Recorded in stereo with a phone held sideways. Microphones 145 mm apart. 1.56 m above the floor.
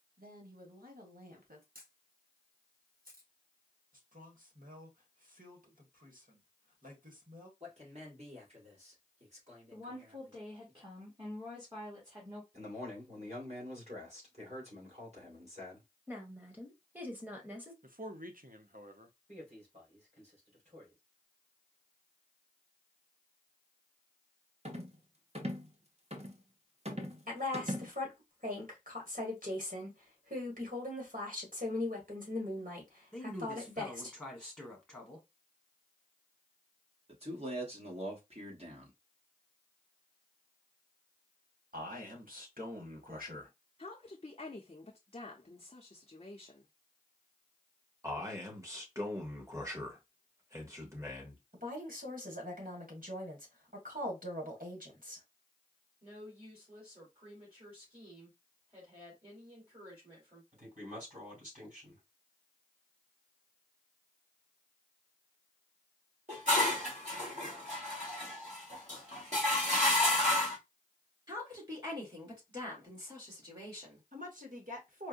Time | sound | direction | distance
0.2 | a woman speaking | 80° right | 1.1 m
1.8 | a camera shutter | 75° right (ahead or behind) | 1.7 m
3.9 | a man speaking | 65° right (ahead or behind) | 1.4 m
7.6 | a man speaking | 50° right (ahead or behind) | 1.8 m
9.7 | a woman speaking | 30° right (ahead or behind) | 1.4 m
12.5 | a man speaking | 50° right (ahead or behind) | 2.0 m
16.1 | a woman speaking | 10° right (ahead or behind) | 1.2 m
17.8 | a man speaking | 75° right (ahead or behind) | 0.6 m
19.3 | a man speaking | 50° right (ahead or behind) | 2.5 m
24.6 | a rattle | 45° right (ahead or behind) | 0.7 m
27.3 | a woman speaking | 65° right (ahead or behind) | 1.5 m
33.1 | a man speaking | centre (ahead or behind) | 1.2 m
37.1 | a man speaking | 45° right (ahead or behind) | 1.3 m
41.7 | a man speaking | 75° right (ahead or behind) | 1.5 m
43.8 | a woman speaking | 45° left (ahead or behind) | 0.6 m
48.0 | a man speaking | 20° right (ahead or behind) | 1.2 m
51.5 | a woman speaking | 70° right (ahead or behind) | 1.6 m
56.0 | a woman speaking | 40° right (ahead or behind) | 2.5 m
60.5 | a man speaking | 55° right (ahead or behind) | 3.5 m
66.3 | dishes clattering | 50° right (ahead or behind) | 1.9 m
71.3 | a woman speaking | 30° right (ahead or behind) | 2.5 m
74.1 | a woman speaking | 65° right (ahead or behind) | 1.2 m